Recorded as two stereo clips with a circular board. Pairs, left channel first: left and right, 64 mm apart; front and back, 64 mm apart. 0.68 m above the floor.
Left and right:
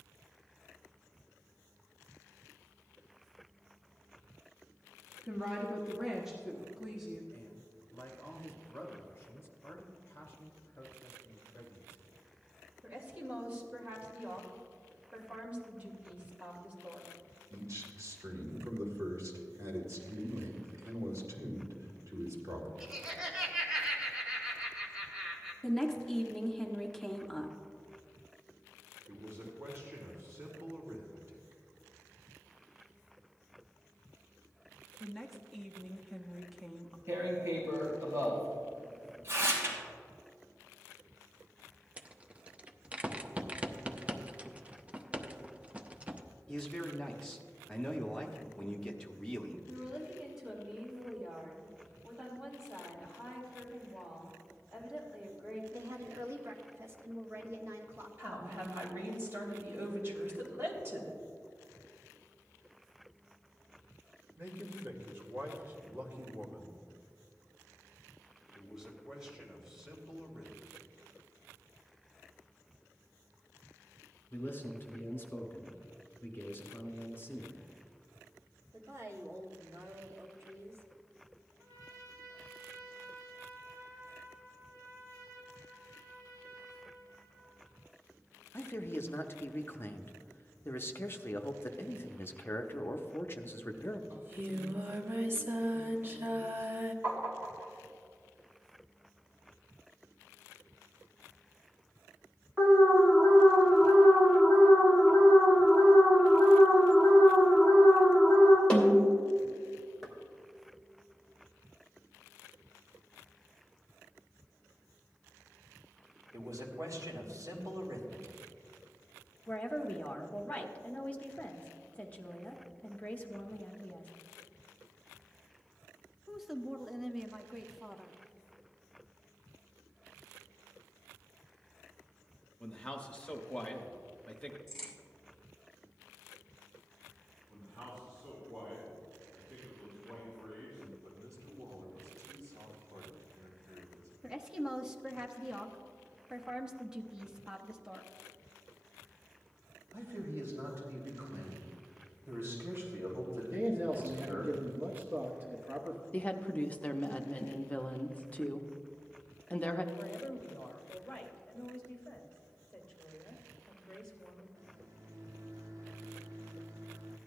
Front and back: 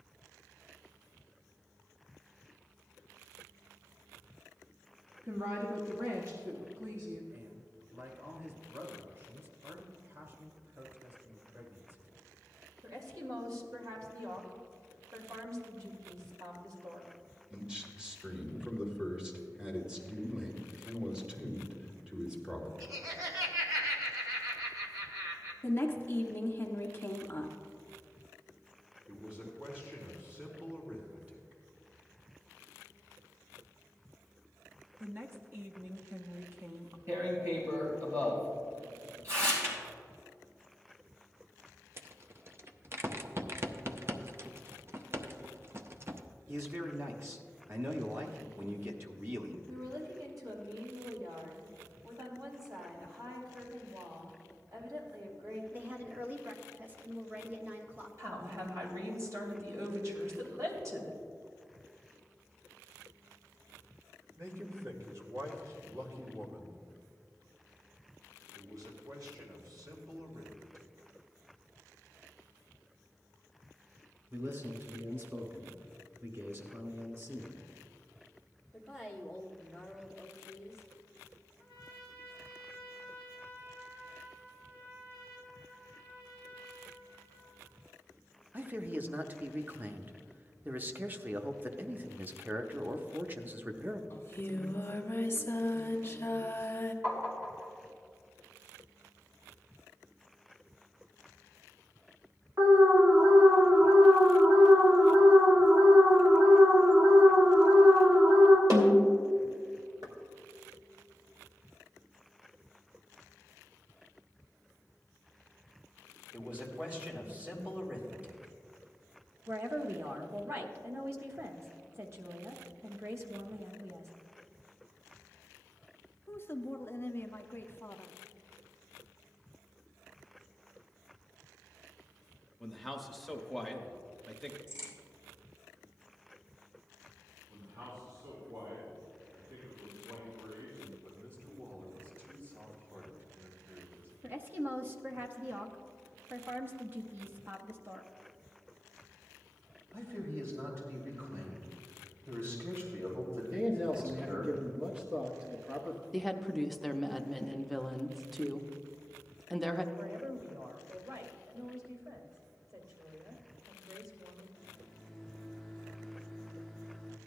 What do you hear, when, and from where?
5.2 s a woman speaking: 170° right, 1.3 m
7.3 s a man speaking: 135° left, 2 m
12.8 s a woman speaking: 155° right, 2 m
17.5 s a man speaking: 105° right, 2 m
22.8 s laughter: 170° right, 3 m
25.6 s a woman speaking: 10° left, 1.3 m
29.1 s a man speaking: 120° right, 1.8 m
35.0 s a woman speaking: straight behind, 0.8 m
37.1 s tearing paper: 140° right, 4 m
42.0 s a rattle: 150° right, 0.6 m
46.5 s a man speaking: 160° left, 1.4 m
49.7 s a woman speaking: 170° right, 4 m
55.7 s a woman speaking: 125° right, 1.3 m
58.2 s a woman speaking: 145° right, 3 m
64.4 s a man speaking: 145° right, 2 m
68.5 s a man speaking: 170° right, 3 m
74.3 s a man speaking: 145° left, 3 m
78.7 s a woman speaking: 100° right, 1.6 m
81.6 s a trumpet: 115° right, 2.5 m
88.5 s a man speaking: 130° left, 0.7 m
94.1 s singing: 45° right, 0.9 m
97.0 s tapping: 140° right, 2.5 m
102.6 s an alarm: 175° right, 1.9 m
108.7 s a snare drum: 160° left, 2.5 m
110.0 s knocking: straight behind, 1.7 m
116.3 s a man speaking: 115° right, 3 m
119.5 s a woman speaking: 150° left, 1.1 m
126.3 s a woman speaking: 5° right, 0.5 m
132.6 s a man speaking: 90° left, 1.1 m
134.7 s a crack: 170° left, 2 m
137.5 s a man speaking: 170° right, 4.5 m
141.0 s a man speaking: 125° right, 3.5 m
144.2 s a woman speaking: 160° right, 1.0 m
149.9 s a man speaking: 135° right, 2.5 m
153.5 s a man speaking: 120° right, 1.0 m
156.1 s a woman speaking: 90° left, 0.7 m
159.9 s a woman speaking: 160° left, 3 m
164.6 s a microwave: 90° right, 0.9 m